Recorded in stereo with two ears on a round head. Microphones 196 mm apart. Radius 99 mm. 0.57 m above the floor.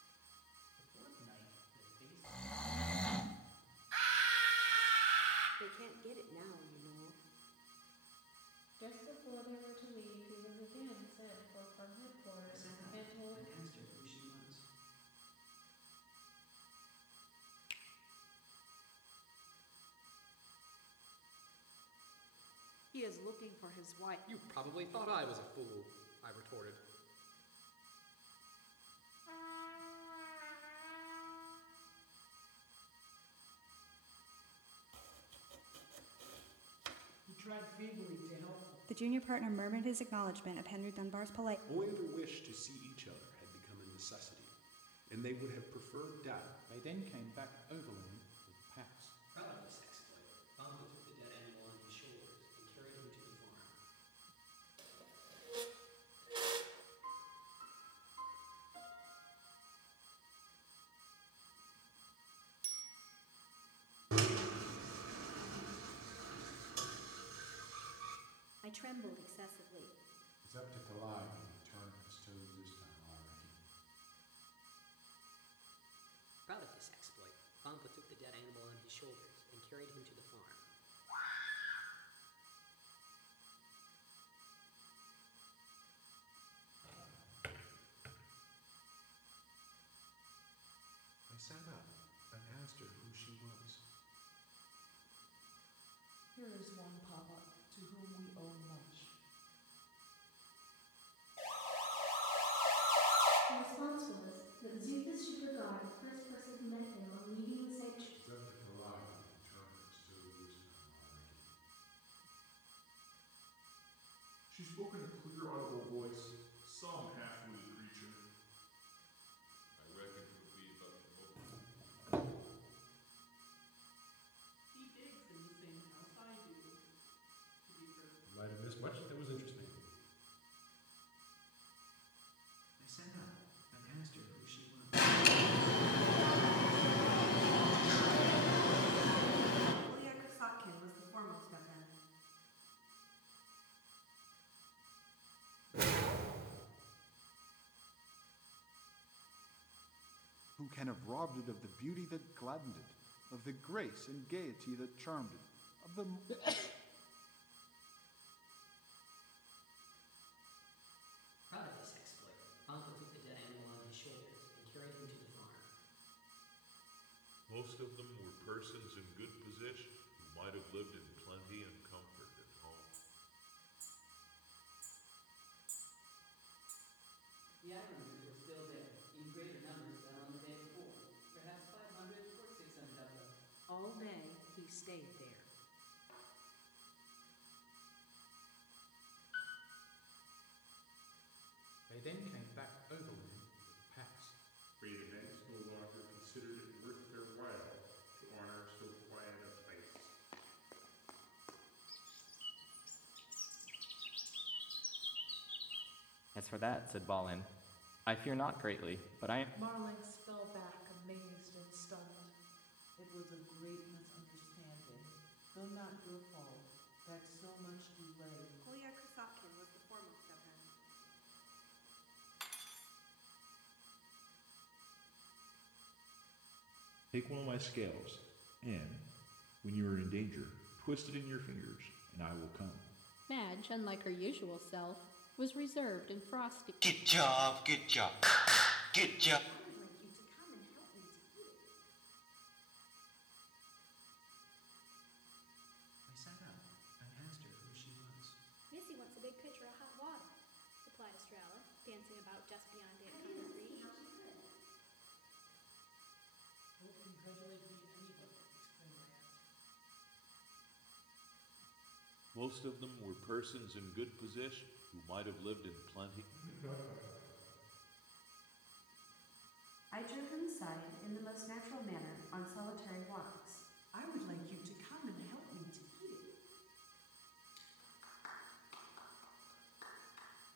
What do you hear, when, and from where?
0.8 s a man speaking: 30° right (ahead or behind), 3.5 m; by 3.2 s 40° right (ahead or behind), 5.5 m
2.2 s snoring: 5° left (ahead or behind), 1.0 m
3.9 s a scream: 75° right (ahead or behind), 3.5 m
5.6 s a woman speaking: 45° right (ahead or behind), 1.6 m
8.8 s a woman speaking: 25° left (ahead or behind), 2 m
12.5 s a man speaking: 5° right (ahead or behind), 7 m
17.7 s a finger snap: 25° left (ahead or behind), 0.8 m
22.9 s a woman speaking: 50° left (ahead or behind), 1.0 m
24.3 s a man speaking: 60° right (ahead or behind), 1.5 m
29.3 s a trumpet: 20° left (ahead or behind), 1.6 m
34.9 s chopping: 75° right (ahead or behind), 1.2 m
37.3 s a woman speaking: 55° right (ahead or behind), 5 m
38.9 s a woman speaking: 30° right (ahead or behind), 0.6 m
41.7 s a man speaking: 45° right (ahead or behind), 1.7 m
46.7 s a man speaking: 35° right (ahead or behind), 1.0 m
49.3 s a man speaking: 80° right, 9.5 m
54.8 s a squeak: 20° right (ahead or behind), 0.7 m
57.0 s a piano: 30° right (ahead or behind), 2.5 m
62.6 s a bicycle bell: 45° right (ahead or behind), 3 m
64.1 s a drill: 75° right (ahead or behind), 1.8 m
68.6 s a woman speaking: 35° right (ahead or behind), 1.5 m
70.4 s a man speaking: 20° right (ahead or behind), 3 m
76.5 s a man speaking: 50° right (ahead or behind), 1.3 m
81.1 s a scream: 55° left (ahead or behind), 6.5 m
86.8 s a drawer: 10° right (ahead or behind), 1.4 m
91.3 s a man speaking: 15° right (ahead or behind), 2 m
96.4 s a woman speaking: 25° left (ahead or behind), 2.5 m
101.4 s a siren: 40° left (ahead or behind), 9.5 m; by 103.4 s 45° left (ahead or behind), 8 m
103.5 s a woman speaking: 25° left (ahead or behind), 9 m
108.2 s a man speaking: 75° left (ahead or behind), 8 m
114.5 s a man speaking: 20° right (ahead or behind), 5 m
119.8 s a man speaking: 65° left (ahead or behind), 3 m
121.4 s a doorbell: 10° right (ahead or behind), 1.0 m
124.7 s a woman speaking: 80° left, 5.5 m
128.3 s a man speaking: 75° left (ahead or behind), 3 m
132.8 s a man speaking: 75° right (ahead or behind), 6 m
134.9 s an alarm: 50° left (ahead or behind), 2.5 m
139.8 s a woman speaking: 60° right (ahead or behind), 4.5 m
145.7 s a whoosh: 50° right (ahead or behind), 1.2 m
150.6 s a man speaking: 5° left (ahead or behind), 0.6 m
156.3 s a sneeze: 20° left (ahead or behind), 0.6 m
161.5 s a man speaking: 70° left (ahead or behind), 5 m
167.5 s a man speaking: 65° right (ahead or behind), 1.6 m
172.9 s hammering: 80° right, 8.5 m
177.6 s a man speaking: 15° right (ahead or behind), 10 m
183.7 s a woman speaking: 50° left (ahead or behind), 1.4 m
186.1 s a thud: 35° left (ahead or behind), 9 m
189.3 s a piano: 75° left (ahead or behind), 7 m
191.9 s a man speaking: 60° left (ahead or behind), 2 m
194.8 s a man speaking: 75° right (ahead or behind), 6 m
199.9 s running footsteps: 25° left (ahead or behind), 2.5 m; by 201.6 s 5° left (ahead or behind), 1.8 m
201.9 s a bird: 5° left (ahead or behind), 0.6 m
206.3 s a man speaking: 5° left (ahead or behind), 0.7 m
209.6 s a woman speaking: 65° right (ahead or behind), 2.5 m
213.0 s a woman speaking: 20° left (ahead or behind), 4 m
218.6 s a woman speaking: 45° right (ahead or behind), 1.8 m
222.4 s cutlery clinking: centre (ahead or behind), 0.9 m
227.1 s a man speaking: 35° right (ahead or behind), 0.8 m
233.3 s a woman speaking: 25° left (ahead or behind), 0.7 m
236.8 s singing: 5° left (ahead or behind), 0.7 m
239.5 s a woman speaking: 55° left (ahead or behind), 2.5 m
246.1 s a man speaking: 75° right (ahead or behind), 3 m
248.7 s a woman speaking: 40° right (ahead or behind), 1.6 m
253.1 s a woman speaking: 55° left (ahead or behind), 9 m
256.8 s a man speaking: 60° left (ahead or behind), 4.5 m
262.3 s a man speaking: 25° right (ahead or behind), 0.8 m
266.3 s laughter: 5° left (ahead or behind), 4.5 m
269.9 s a woman speaking: 15° left (ahead or behind), 4 m
273.9 s a woman speaking: 70° right (ahead or behind), 4 m
277.6 s a clap: 45° left (ahead or behind), 5.5 m